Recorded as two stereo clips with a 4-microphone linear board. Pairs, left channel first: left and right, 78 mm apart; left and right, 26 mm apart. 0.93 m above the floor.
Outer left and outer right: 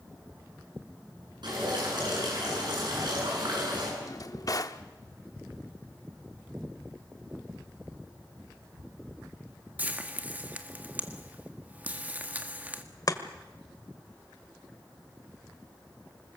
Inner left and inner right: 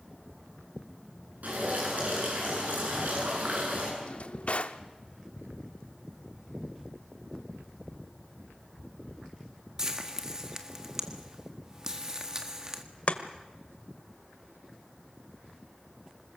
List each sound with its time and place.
1.4 s dripping: 70° right (ahead or behind), 9.5 m
4.0 s a drawer: 50° left (ahead or behind), 0.9 m
9.8 s frying: 20° right (ahead or behind), 1.5 m
13.1 s chopping: 50° left (ahead or behind), 1.4 m